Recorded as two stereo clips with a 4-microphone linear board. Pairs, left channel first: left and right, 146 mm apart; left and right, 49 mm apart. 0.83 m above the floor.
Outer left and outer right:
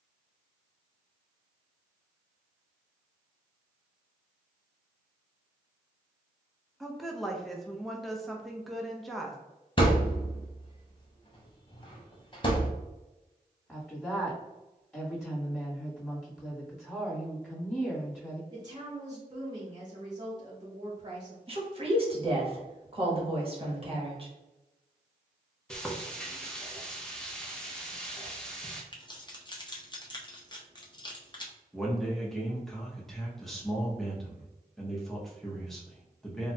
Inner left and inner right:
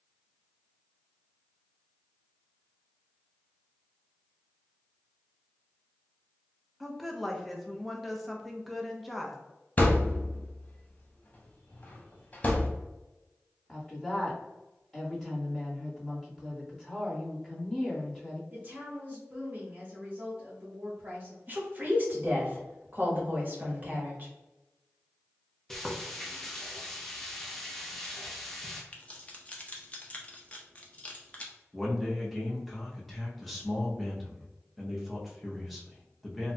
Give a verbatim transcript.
How good life is when one does something good and just. After that, every time the man heard the monkey play the guitar, he would come near and try to. The town was booming as a result of the war price of. She'll freeze to death, called the voice from the carriage. One day a gamecock attacked a small bantam, and they fought furiously. The bantam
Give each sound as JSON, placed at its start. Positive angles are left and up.
{"t": 6.8, "sound": "a woman speaking", "side_deg": 0, "distance_m": 0.6}
{"t": 9.8, "sound": "a thud", "side_deg": 30, "distance_m": 0.7}
{"t": 13.7, "sound": "a woman speaking", "side_deg": 10, "distance_m": 1.7}
{"t": 18.5, "sound": "a woman speaking", "side_deg": -30, "distance_m": 0.7}
{"t": 21.5, "sound": "a woman speaking", "side_deg": -40, "distance_m": 1.1}
{"t": 25.7, "sound": "frying", "side_deg": 5, "distance_m": 0.6}
{"t": 28.9, "sound": "keys jangling", "side_deg": 30, "distance_m": 0.6}
{"t": 31.7, "sound": "a man speaking", "side_deg": 0, "distance_m": 0.8}